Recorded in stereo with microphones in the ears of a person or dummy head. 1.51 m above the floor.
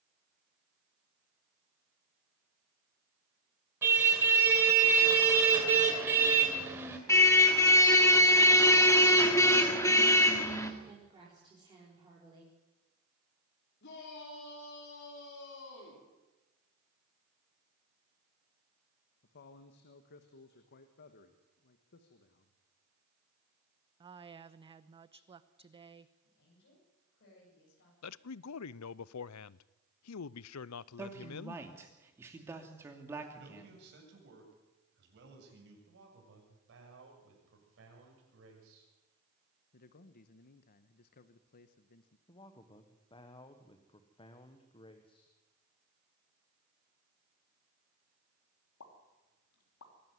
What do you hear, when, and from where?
3.8 s a car horn: 15° right (ahead or behind), 2.5 m
7.1 s a car horn: 15° left (ahead or behind), 2 m
10.8 s a woman speaking: 30° right (ahead or behind), 5 m
13.8 s a shout: 55° left (ahead or behind), 4 m
19.2 s a man speaking: 55° left (ahead or behind), 1.3 m
24.0 s a woman speaking: 30° right (ahead or behind), 1.0 m
26.2 s a woman speaking: 55° left (ahead or behind), 9 m
28.0 s a man speaking: 70° left (ahead or behind), 0.5 m
31.0 s a man speaking: 15° right (ahead or behind), 2.5 m
33.3 s a man speaking: 65° right (ahead or behind), 7.5 m
35.9 s a man speaking: 75° right (ahead or behind), 8 m
39.7 s a man speaking: 45° left (ahead or behind), 0.9 m
42.3 s a man speaking: 25° left (ahead or behind), 1.3 m
48.8 s a pop: 90° left, 3.5 m